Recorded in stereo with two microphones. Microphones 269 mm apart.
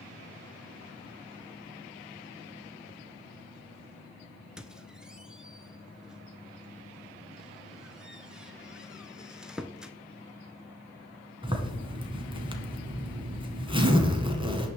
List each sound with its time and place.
4.6 s a squeak: 5° right (ahead or behind), 0.5 m
11.4 s a zipper: 20° right (ahead or behind), 1.1 m